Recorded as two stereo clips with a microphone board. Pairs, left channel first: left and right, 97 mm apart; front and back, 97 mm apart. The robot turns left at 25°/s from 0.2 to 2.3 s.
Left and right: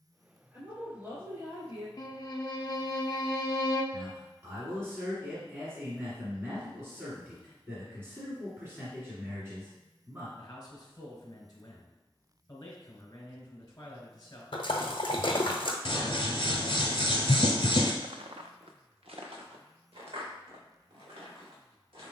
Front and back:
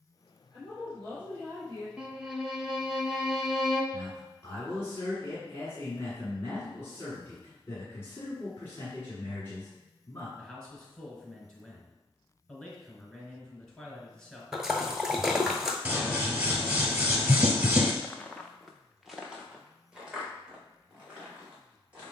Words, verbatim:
Oh, lovely idea. Now, I will assert it as a mathematical certainty that a considerable percentage of marriages must. The house was full from end to end. A latecomer ran in from the twilight of the south.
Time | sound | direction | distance
0.5 | a woman speaking | 30° right | 2 m
2.0 | a violin | 105° left | 0.5 m
3.9 | a man speaking | 45° right | 1.9 m
10.4 | a man speaking | 85° left | 1.3 m
14.5 | a splash | 95° left | 0.7 m
15.8 | scissors | 105° left | 0.8 m
18.0 | footsteps | 65° right | 0.5 m